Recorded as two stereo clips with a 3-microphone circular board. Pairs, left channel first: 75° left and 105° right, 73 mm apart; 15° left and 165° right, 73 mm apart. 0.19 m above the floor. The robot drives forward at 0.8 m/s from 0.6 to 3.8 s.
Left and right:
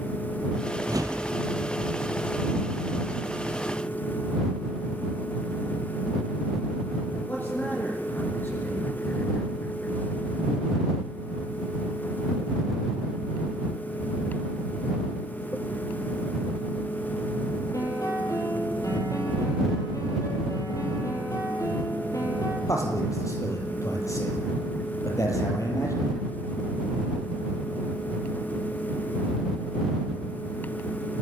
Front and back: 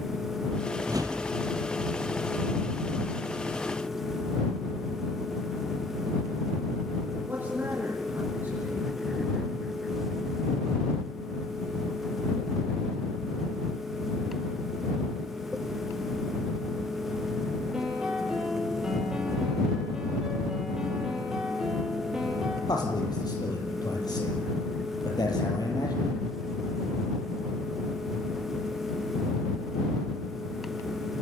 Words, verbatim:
What's the matter? Possibly it was the spill that brought the same, but that is how I imagine it.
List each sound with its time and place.
0.9 s a whoosh: 135° right, 2.0 m; by 1.3 s 140° right, 2 m
7.3 s a man speaking: 135° left, 3.5 m
17.7 s a piano: 115° left, 4.5 m
22.7 s a man speaking: 35° left, 6 m